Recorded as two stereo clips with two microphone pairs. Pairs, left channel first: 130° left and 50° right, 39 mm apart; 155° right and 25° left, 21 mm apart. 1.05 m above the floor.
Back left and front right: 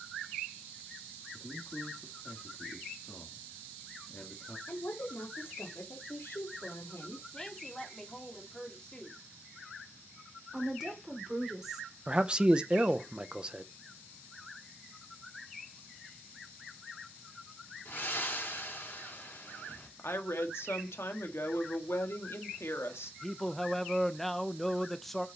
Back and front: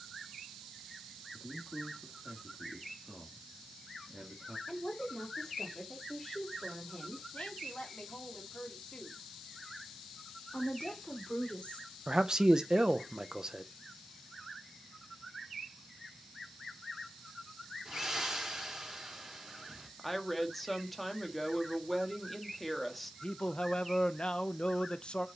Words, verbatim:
The glucose capacity is strong, and the top... And was it not discovered that your sheets were on him? Nancy let me hold him pretty soon. On the death of Brutus... Perhaps he is ill, Michael said. I read some time ago of a wedding in Paris. People, however, now know that Sar...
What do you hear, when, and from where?
1.3 s a man speaking: 85° left, 2 m
4.7 s a woman speaking: 145° left, 2.5 m
7.3 s a woman speaking: 150° right, 3 m
10.5 s a woman speaking: 125° right, 3 m
12.1 s a man speaking: 10° right, 0.7 m
17.9 s breathing: 90° left, 3.5 m
20.0 s a woman speaking: 115° left, 1.4 m
23.2 s a man speaking: 135° right, 0.7 m